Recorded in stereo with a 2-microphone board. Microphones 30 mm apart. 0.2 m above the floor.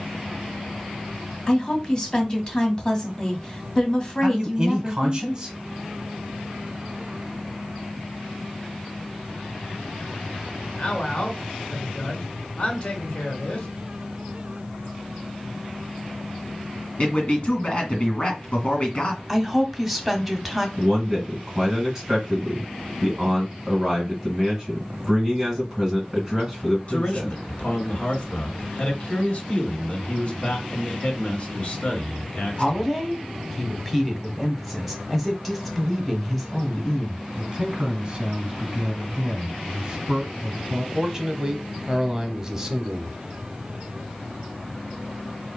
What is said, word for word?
I hope you spend your time pleasantly, but I'm Have afraid you you any never will. conscience? Ow, ow, said the judge. I'm taking care of this. It would be too bad to be wrecked before we got... I hope you spend your time... One day, quite unexpectedly, the aunt arrived at the mansion, bringing as a present a dress for the princess. Sir Richmond, on the hearthrug, had a curious feeling that he was back in the headmaster's study in Caxton. Holiday? He repeated with emphasis, as if disbelieving his own ear. The tinkling sounds began again. A spurt of... Fortunately, Caroline was a single one.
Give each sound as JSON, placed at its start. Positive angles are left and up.
{"t": 1.5, "sound": "a woman speaking", "side_deg": 20, "distance_m": 1.6}
{"t": 4.2, "sound": "a man speaking", "side_deg": -20, "distance_m": 1.7}
{"t": 10.8, "sound": "a man speaking", "side_deg": 35, "distance_m": 2.5}
{"t": 17.0, "sound": "a man speaking", "side_deg": 35, "distance_m": 2.0}
{"t": 19.3, "sound": "a woman speaking", "side_deg": -5, "distance_m": 1.0}
{"t": 20.8, "sound": "a man speaking", "side_deg": -15, "distance_m": 2.0}
{"t": 26.9, "sound": "a man speaking", "side_deg": 40, "distance_m": 2.0}
{"t": 32.6, "sound": "a woman speaking", "side_deg": 0, "distance_m": 1.3}
{"t": 37.4, "sound": "a man speaking", "side_deg": -25, "distance_m": 1.5}
{"t": 41.0, "sound": "a man speaking", "side_deg": -20, "distance_m": 1.0}